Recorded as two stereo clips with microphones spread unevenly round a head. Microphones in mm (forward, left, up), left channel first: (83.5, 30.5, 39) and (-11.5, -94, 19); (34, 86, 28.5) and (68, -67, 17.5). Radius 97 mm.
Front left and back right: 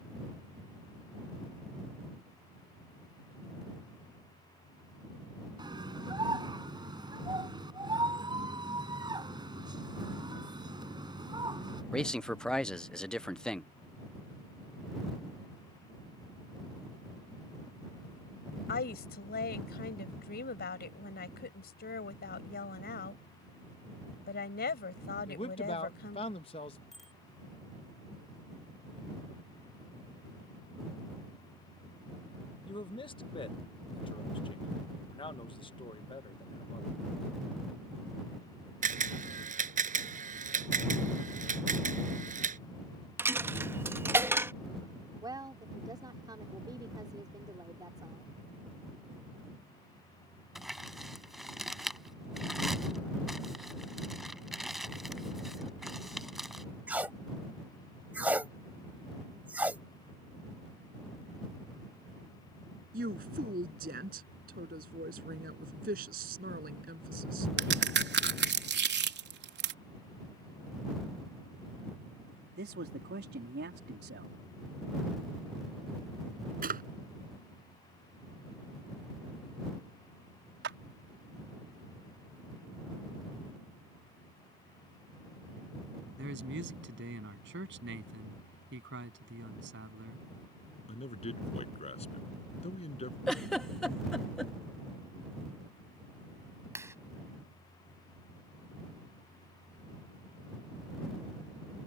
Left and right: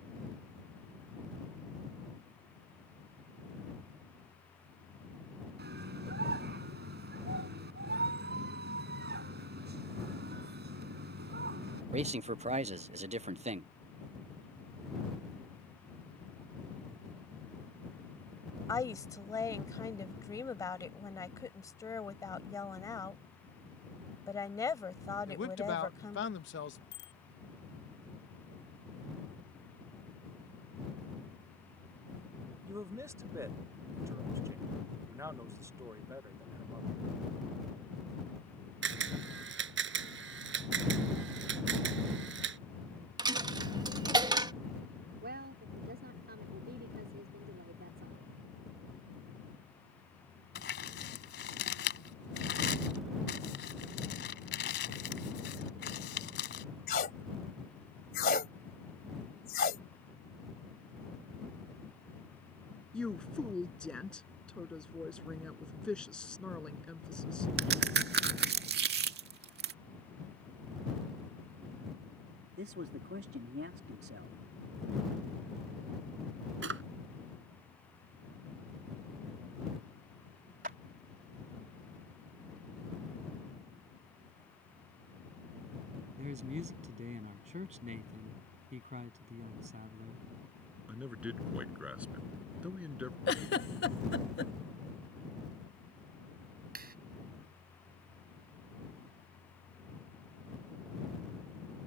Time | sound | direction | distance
5.6 | a scream | 65° right | ?
11.9 | a man speaking | 35° right | ?
18.7 | a woman speaking | 35° left | ?
25.3 | a man speaking | 115° left | ?
26.9 | a bicycle bell | 140° left | ?
32.7 | a man speaking | 5° right | ?
38.8 | a camera shutter | 90° right | ?
43.2 | a dropped coin | 55° right | ?
45.2 | a woman speaking | 60° right | ?
50.5 | crumpling | 140° left | ?
56.9 | tape being pulled | 150° left | ?
62.9 | a woman speaking | 170° right | ?
67.6 | a crack | 120° right | ?
72.6 | a man speaking | 115° right | ?
76.6 | a drawer | 95° right | ?
80.6 | a clap | 130° right | ?
86.2 | a man speaking | 135° right | ?
90.9 | a man speaking | 5° left | ?
93.3 | a giggle | 140° left | ?
96.8 | a clap | 50° right | ?